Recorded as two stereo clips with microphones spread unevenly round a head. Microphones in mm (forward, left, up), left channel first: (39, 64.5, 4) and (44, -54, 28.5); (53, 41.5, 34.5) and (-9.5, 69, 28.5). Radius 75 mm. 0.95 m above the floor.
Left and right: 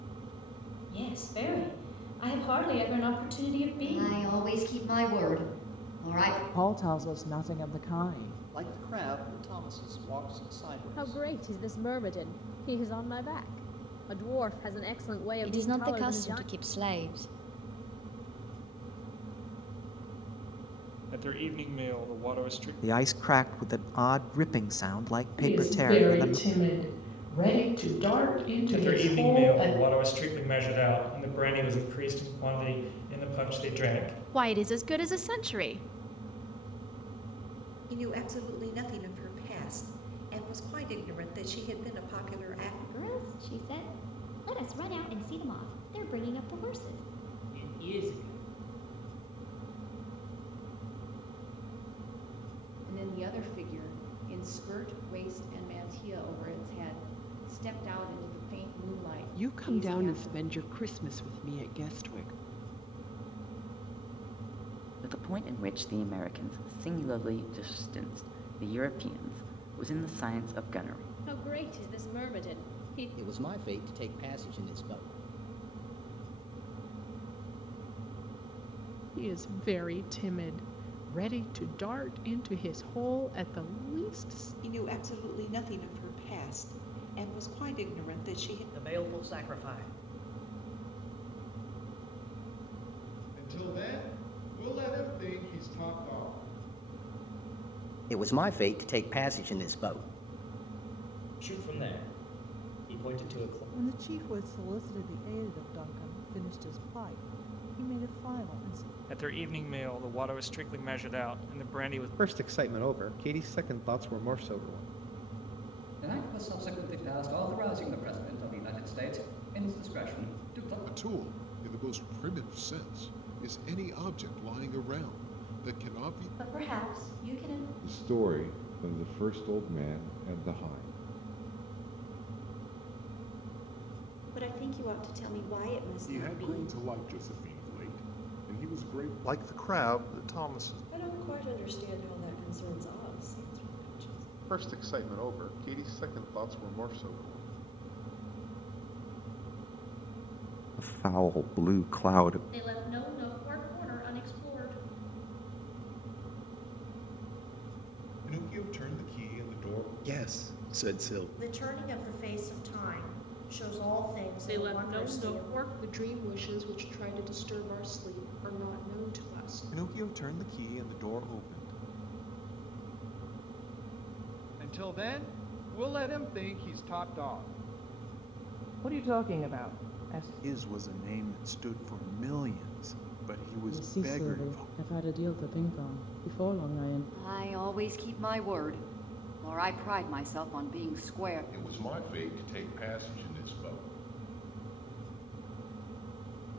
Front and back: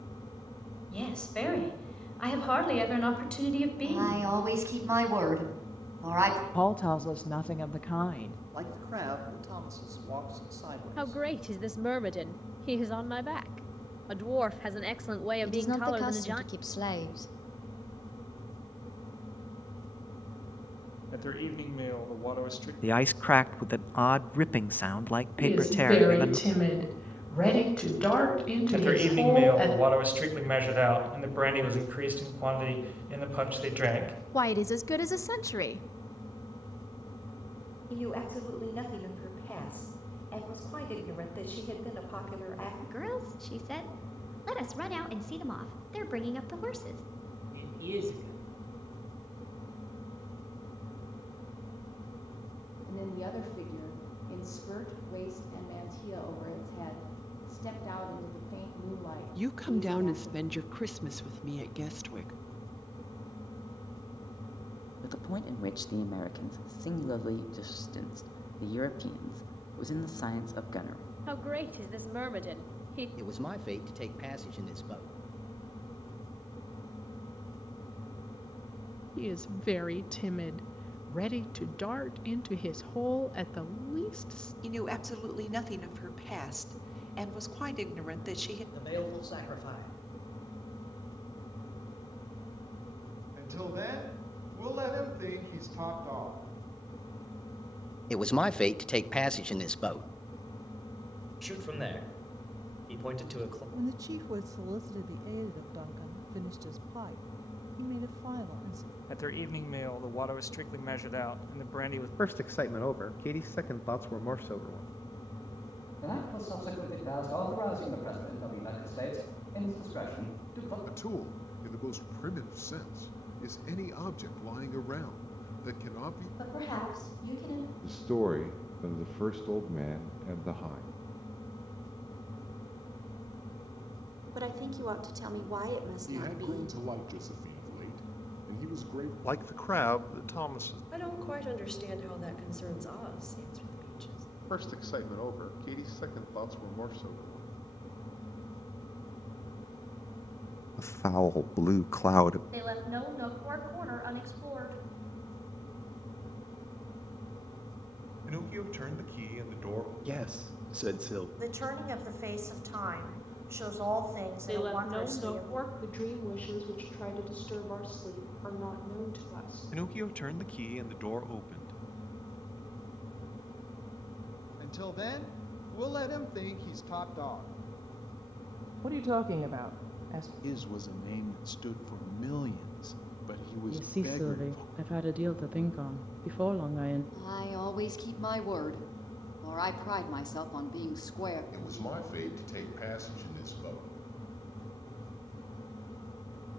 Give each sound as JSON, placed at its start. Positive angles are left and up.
{"t": 0.9, "sound": "a woman speaking", "azimuth_deg": 55, "distance_m": 6.5}
{"t": 3.8, "sound": "a woman speaking", "azimuth_deg": 110, "distance_m": 6.5}
{"t": 6.5, "sound": "a woman speaking", "azimuth_deg": 50, "distance_m": 0.8}
{"t": 8.5, "sound": "a man speaking", "azimuth_deg": -155, "distance_m": 2.0}
{"t": 11.0, "sound": "a woman speaking", "azimuth_deg": 80, "distance_m": 0.6}
{"t": 15.4, "sound": "a woman speaking", "azimuth_deg": -45, "distance_m": 1.1}
{"t": 21.1, "sound": "a man speaking", "azimuth_deg": -50, "distance_m": 2.0}
{"t": 22.8, "sound": "a man speaking", "azimuth_deg": 40, "distance_m": 0.6}
{"t": 25.4, "sound": "a woman speaking", "azimuth_deg": 50, "distance_m": 6.5}
{"t": 28.7, "sound": "a man speaking", "azimuth_deg": 90, "distance_m": 6.5}
{"t": 34.3, "sound": "a woman speaking", "azimuth_deg": 5, "distance_m": 0.9}
{"t": 37.9, "sound": "a woman speaking", "azimuth_deg": -100, "distance_m": 4.0}
{"t": 42.8, "sound": "a woman speaking", "azimuth_deg": 65, "distance_m": 1.9}
{"t": 47.5, "sound": "a man speaking", "azimuth_deg": 105, "distance_m": 8.0}
{"t": 52.9, "sound": "a woman speaking", "azimuth_deg": -75, "distance_m": 2.5}
{"t": 59.4, "sound": "a woman speaking", "azimuth_deg": 80, "distance_m": 0.8}
{"t": 65.0, "sound": "a man speaking", "azimuth_deg": -5, "distance_m": 1.5}
{"t": 71.3, "sound": "a woman speaking", "azimuth_deg": 95, "distance_m": 2.0}
{"t": 73.2, "sound": "a man speaking", "azimuth_deg": -130, "distance_m": 0.8}
{"t": 79.2, "sound": "a woman speaking", "azimuth_deg": 45, "distance_m": 0.6}
{"t": 84.6, "sound": "a woman speaking", "azimuth_deg": 65, "distance_m": 2.5}
{"t": 88.7, "sound": "a man speaking", "azimuth_deg": -10, "distance_m": 4.5}
{"t": 93.4, "sound": "a woman speaking", "azimuth_deg": 110, "distance_m": 6.5}
{"t": 98.1, "sound": "a man speaking", "azimuth_deg": 50, "distance_m": 1.0}
{"t": 101.4, "sound": "a man speaking", "azimuth_deg": 65, "distance_m": 5.0}
{"t": 103.8, "sound": "a woman speaking", "azimuth_deg": -160, "distance_m": 0.7}
{"t": 109.1, "sound": "a man speaking", "azimuth_deg": 10, "distance_m": 1.0}
{"t": 112.2, "sound": "a man speaking", "azimuth_deg": -75, "distance_m": 0.6}
{"t": 116.0, "sound": "a man speaking", "azimuth_deg": -85, "distance_m": 5.5}
{"t": 120.9, "sound": "a man speaking", "azimuth_deg": -70, "distance_m": 0.9}
{"t": 126.4, "sound": "a woman speaking", "azimuth_deg": -5, "distance_m": 6.0}
{"t": 127.8, "sound": "a man speaking", "azimuth_deg": -120, "distance_m": 1.0}
{"t": 134.3, "sound": "a woman speaking", "azimuth_deg": 135, "distance_m": 3.0}
{"t": 136.1, "sound": "a man speaking", "azimuth_deg": -165, "distance_m": 1.9}
{"t": 139.2, "sound": "a man speaking", "azimuth_deg": 30, "distance_m": 1.0}
{"t": 140.9, "sound": "a woman speaking", "azimuth_deg": 60, "distance_m": 4.5}
{"t": 144.5, "sound": "a man speaking", "azimuth_deg": -30, "distance_m": 1.7}
{"t": 150.8, "sound": "a man speaking", "azimuth_deg": 25, "distance_m": 0.6}
{"t": 152.5, "sound": "a woman speaking", "azimuth_deg": 110, "distance_m": 5.5}
{"t": 158.3, "sound": "a man speaking", "azimuth_deg": 100, "distance_m": 3.5}
{"t": 160.1, "sound": "a man speaking", "azimuth_deg": -125, "distance_m": 1.0}
{"t": 161.4, "sound": "a woman speaking", "azimuth_deg": 110, "distance_m": 5.0}
{"t": 164.5, "sound": "a woman speaking", "azimuth_deg": -110, "distance_m": 2.5}
{"t": 165.8, "sound": "a woman speaking", "azimuth_deg": -100, "distance_m": 3.5}
{"t": 169.7, "sound": "a man speaking", "azimuth_deg": 50, "distance_m": 1.1}
{"t": 174.6, "sound": "a woman speaking", "azimuth_deg": -5, "distance_m": 1.2}
{"t": 178.8, "sound": "a woman speaking", "azimuth_deg": -170, "distance_m": 0.9}
{"t": 180.4, "sound": "a man speaking", "azimuth_deg": -20, "distance_m": 1.2}
{"t": 183.7, "sound": "a woman speaking", "azimuth_deg": 100, "distance_m": 1.0}
{"t": 187.1, "sound": "a woman speaking", "azimuth_deg": -10, "distance_m": 2.0}
{"t": 191.5, "sound": "a man speaking", "azimuth_deg": 20, "distance_m": 5.0}